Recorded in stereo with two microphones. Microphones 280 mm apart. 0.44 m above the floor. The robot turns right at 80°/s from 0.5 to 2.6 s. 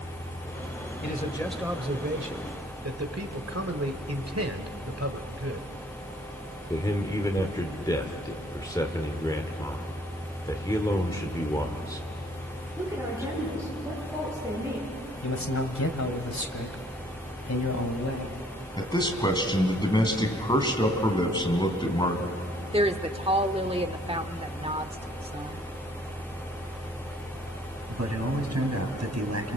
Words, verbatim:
It is a just observation that the people commonly intend the public good. To him even after death did Persephone grant harm, that he alone should be wise. Look at our judges, what faults they make. You must not get out of the script in your own way. At this question, the domestic pursed up her lips and looked at Margaret. There is the tall lily in the fountain that nods to the sun. But it always turned out that the elect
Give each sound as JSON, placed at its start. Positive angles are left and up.
{"t": 1.0, "sound": "a man speaking", "azimuth_deg": 140, "distance_m": 1.6}
{"t": 6.7, "sound": "a man speaking", "side_deg": 10, "distance_m": 1.7}
{"t": 12.8, "sound": "a woman speaking", "side_deg": -10, "distance_m": 9.5}
{"t": 15.2, "sound": "a man speaking", "side_deg": 70, "distance_m": 2.0}
{"t": 18.8, "sound": "a man speaking", "side_deg": 15, "distance_m": 3.0}
{"t": 22.7, "sound": "a woman speaking", "side_deg": -20, "distance_m": 0.9}
{"t": 27.9, "sound": "a man speaking", "side_deg": -65, "distance_m": 2.5}